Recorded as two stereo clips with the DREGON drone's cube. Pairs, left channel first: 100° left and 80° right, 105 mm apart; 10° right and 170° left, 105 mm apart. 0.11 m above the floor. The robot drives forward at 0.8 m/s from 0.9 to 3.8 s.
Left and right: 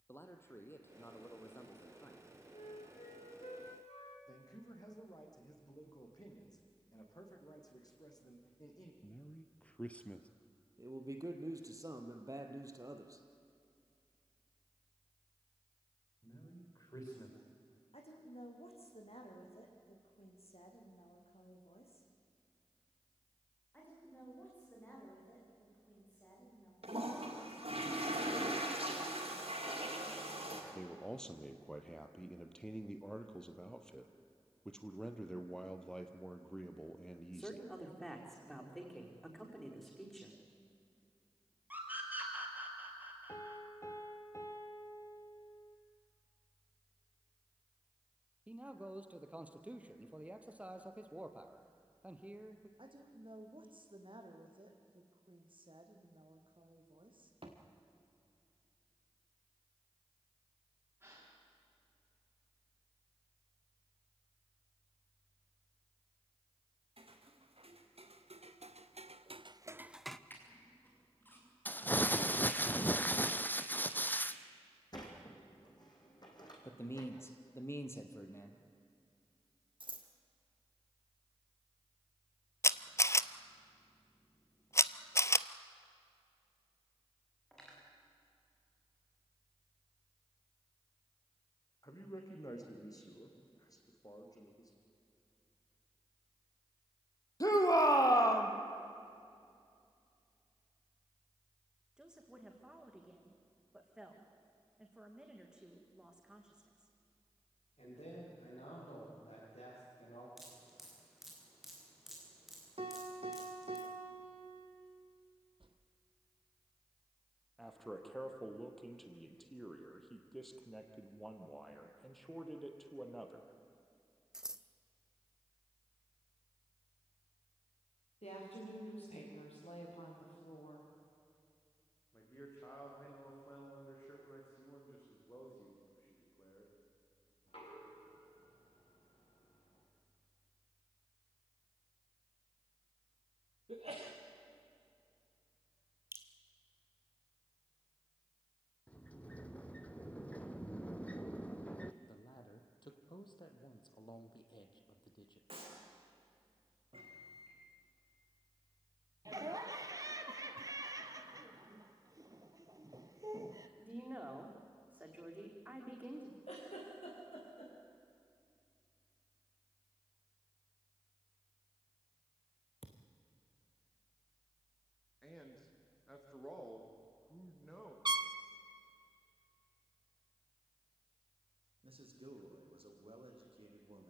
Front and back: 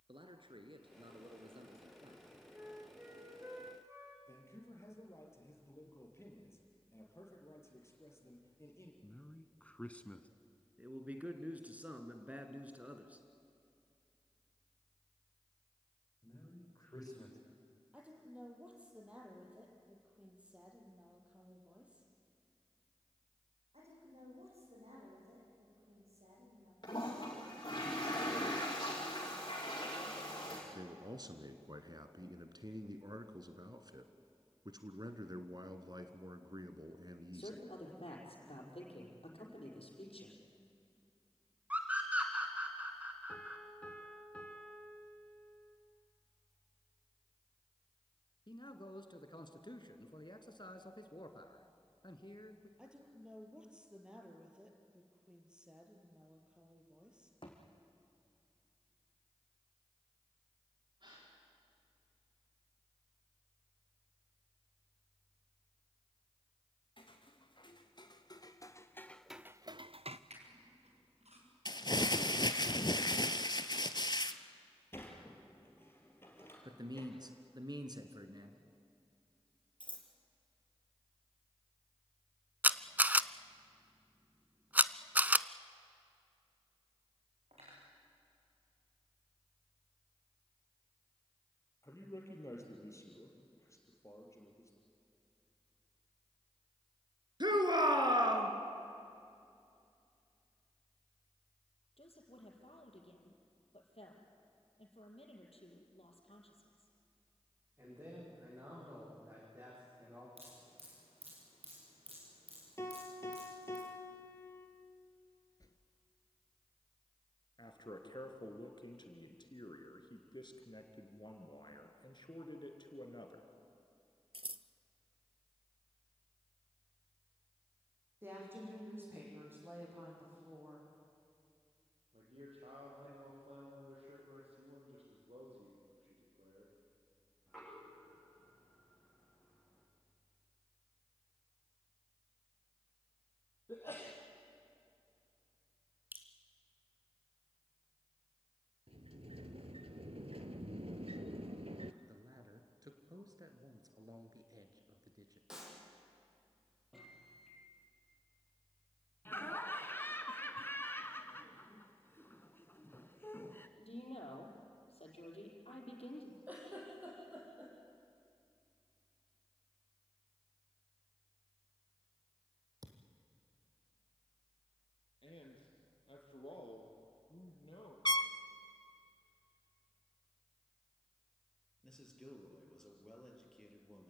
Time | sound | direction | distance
0.1 | a man speaking | 165° left | 2.5 m
2.5 | a flute | 95° left | 4.5 m
4.3 | a man speaking | 50° left | 4 m
9.0 | a man speaking | 45° left | 1.2 m
10.8 | a man speaking | 120° right | 2 m
16.2 | a man speaking | 45° left | 7 m
17.9 | a woman speaking | 90° left | 4.5 m
23.7 | a woman speaking | 170° left | 9 m
26.8 | a toilet flushing | 55° right | 6.5 m
30.7 | a man speaking | straight behind | 1.5 m
37.3 | a man speaking | 15° left | 5 m
41.7 | a scream | 130° right | 1.7 m
43.3 | a piano | 60° left | 1.8 m
48.5 | a man speaking | 5° right | 1.7 m
52.8 | a woman speaking | 110° right | 3.5 m
57.4 | a thud | 50° right | 3.5 m
61.0 | a gasp | 145° right | 10 m
67.0 | footsteps | 50° right | 3.5 m
70.3 | a squeak | 175° left | 6 m
71.7 | crumpling | 30° left | 0.8 m
74.9 | a sliding door | 55° left | 4 m
76.7 | a man speaking | 155° left | 1.8 m
79.8 | scissors | 45° right | 2.5 m
82.6 | a camera shutter | 115° left | 0.5 m
87.5 | cutlery clinking | 175° right | 7 m
91.8 | a man speaking | 50° left | 4 m
97.4 | a shout | 145° left | 2.5 m
102.0 | a woman speaking | 5° left | 4.5 m
107.8 | a man speaking | 110° left | 8.5 m
110.4 | dripping | 165° right | 6.5 m
112.8 | a piano | 75° right | 3 m
115.6 | a whoosh | 60° right | 1.4 m
117.6 | a man speaking | 15° left | 2.5 m
124.3 | scissors | 160° right | 0.8 m
128.2 | a woman speaking | 100° left | 8 m
132.1 | a man speaking | 165° left | 5.5 m
137.5 | knocking | 75° left | 8 m
143.7 | a sneeze | 80° right | 5.5 m
146.1 | dripping | 130° right | 1.7 m
148.9 | a sliding door | 175° left | 0.9 m
152.0 | a man speaking | 125° left | 2 m
155.5 | a clap | 105° right | 5.5 m
156.9 | a microwave | 100° right | 3.5 m
159.2 | laughter | 65° right | 1.5 m
163.8 | a woman speaking | 5° right | 4.5 m
166.5 | a giggle | 95° left | 6 m
172.8 | a thud | 115° left | 1.9 m
175.2 | a man speaking | 15° left | 3.5 m
178.1 | a trumpet | 45° right | 0.8 m
181.8 | a man speaking | 95° right | 4 m